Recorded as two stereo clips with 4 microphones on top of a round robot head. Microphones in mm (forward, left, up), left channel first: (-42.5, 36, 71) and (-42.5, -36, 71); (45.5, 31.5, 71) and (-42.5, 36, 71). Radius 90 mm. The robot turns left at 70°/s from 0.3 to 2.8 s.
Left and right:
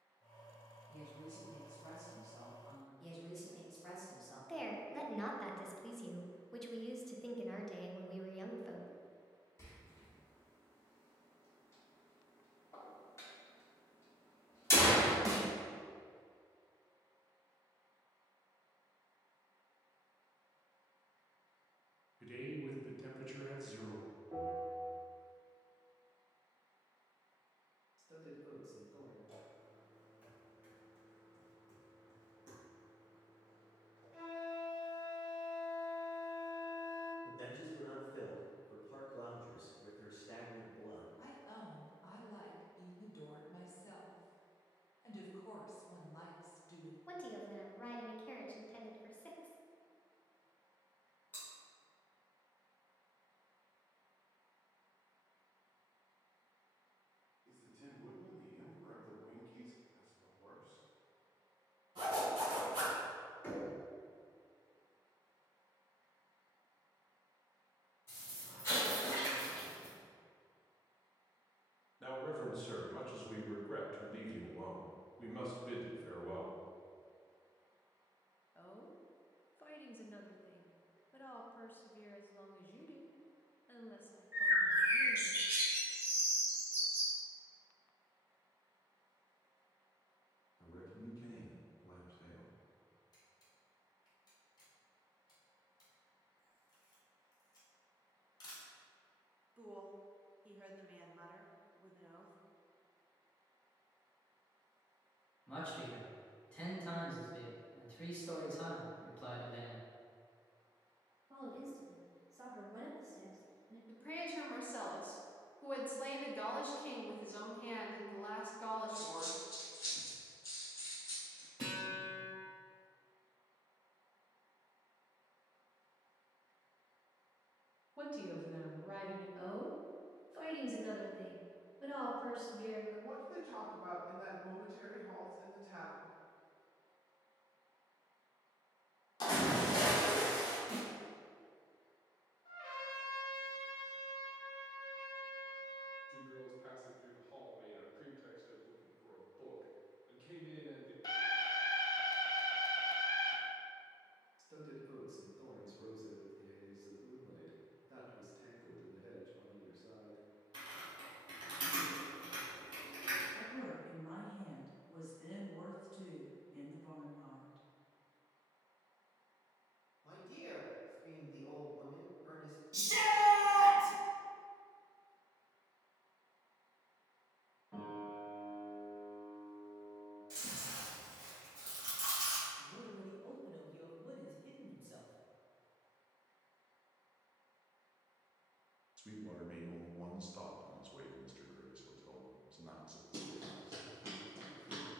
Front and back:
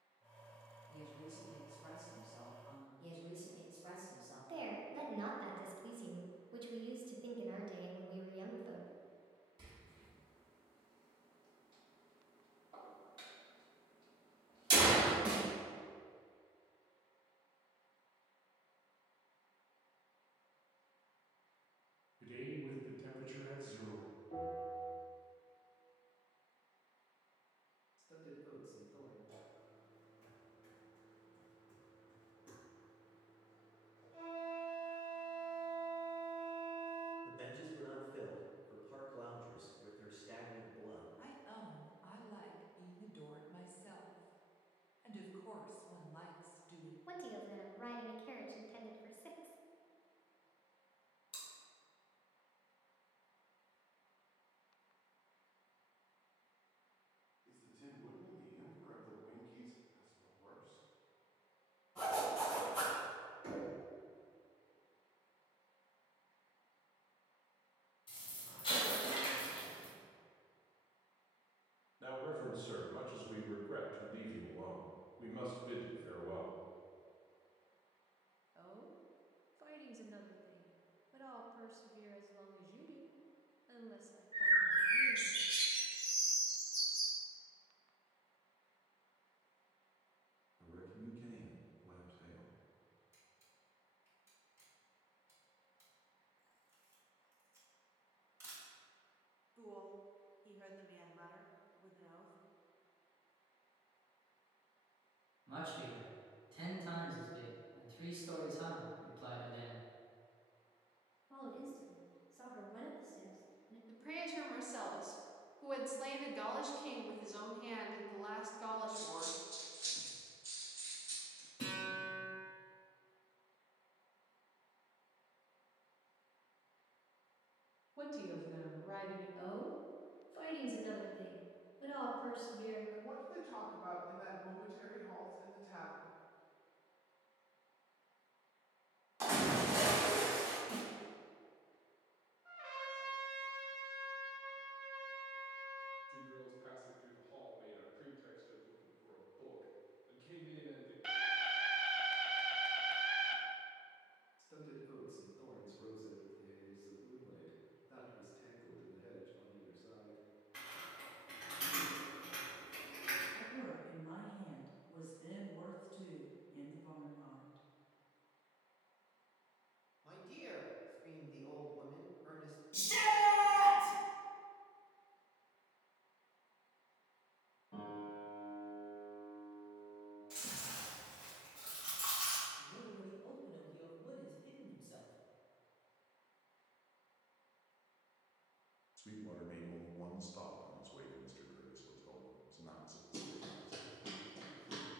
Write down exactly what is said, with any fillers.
He has recently expressed himself on... He has recently expressed himself... There, let not that displease you, which we used to think in our day when we were young folk. Today with the temperature at zero. Stunted oats and thorn. The benches were not filled, but park loungers with their stagnant blood. I own I like being adored myself. And of course one likes doing... Twenty of them riding a carriage intended for six. Is the Tin Woodman the emperor of the Winkies? That's the worst. Now, Reverend Sir, much as we regret to leave you alone, we must bid you farewell. Oh? Fighting's another thing, but I'll persevere as long as you do, unless I find my dreams. I reckon you can, Lambtail. Fool, he heard the man mutter with an oath. Much bigger, ten times as big, and three stories high, replied Adana. Followed instantly, saw her wet at the steps, and the praetor Marcellus, who had slain the Gaulish king with his own hand in the last Gaulish war. Twenty of them riding in... Oh? Fighting's another thing, but I'll persevere. What did they talk about in that momentary halt in the tavern? Two girls passing through the hall made a pretext of looking for a book and came in and the... Stunted oats and thorns rose out of the haze of moonlight. That was tangled in the hedge on either side. That work in my hand was then worth two in the barnyard. My dear, screamed the old woman, earnest. Shit! Wonder where the old Pinocchio of wood has hidden himself. Sweetwater made only one stop on his way to Mister Curtis' hotel. It was not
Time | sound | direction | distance
0.9 | a woman speaking | 35° right | 1.1 m
3.0 | a woman speaking | straight behind | 1.6 m
4.5 | a woman speaking | 175° left | 0.7 m
9.6 | a door slam | 145° left | 1.1 m
15.2 | a snare drum | 110° right | 0.9 m
22.2 | a man speaking | 175° right | 1.1 m
24.3 | a bell | 25° right | 0.7 m
28.0 | a man speaking | 60° right | 1.1 m
29.3 | footsteps | 170° right | 1.8 m
34.1 | a flute | 175° right | 1.4 m
37.2 | a man speaking | 110° left | 1.4 m
41.2 | a woman speaking | 60° left | 0.8 m
47.1 | a woman speaking | 50° left | 0.6 m
51.3 | chewing | 15° left | 0.7 m
57.5 | a man speaking | 100° right | 2.0 m
62.0 | a zipper | 90° right | 2.0 m
63.4 | knocking | 155° left | 1.3 m
68.1 | an explosion | 25° left | 0.8 m
72.0 | a man speaking | 175° left | 1.3 m
78.5 | a woman speaking | 140° left | 0.6 m
84.3 | a bird | 140° right | 0.5 m
90.6 | a man speaking | 110° left | 1.2 m
93.1 | a camera shutter | 115° left | 1.1 m
99.6 | a woman speaking | 140° right | 0.6 m
105.5 | a man speaking | 165° left | 1.8 m
111.3 | a woman speaking | 85° right | 1.0 m
113.9 | a woman speaking | 105° left | 0.8 m
118.9 | a dropped coin | 125° left | 1.0 m
121.6 | a guitar | 55° right | 1.8 m
128.0 | a woman speaking | 150° right | 1.0 m
129.3 | a woman speaking | 10° right | 1.0 m
132.9 | a woman speaking | 70° right | 0.7 m
139.2 | a splash | 115° left | 0.8 m
140.7 | a snare drum | 165° right | 1.5 m
142.4 | a trumpet | 100° left | 0.8 m
146.1 | a man speaking | 165° right | 1.6 m
151.0 | a scream | 95° left | 0.7 m
154.4 | a man speaking | 70° right | 1.0 m
160.5 | typing on a keyboard | 100° right | 1.0 m
163.3 | a woman speaking | 10° right | 1.2 m
170.0 | a man speaking | 80° left | 1.3 m
172.7 | a shout | 60° right | 1.0 m
177.7 | a piano | 10° right | 1.1 m
180.3 | chewing | 100° right | 1.7 m
182.6 | a man speaking | 25° right | 0.9 m
189.0 | a man speaking | 25° right | 0.7 m
193.1 | running footsteps | 110° right | 1.7 m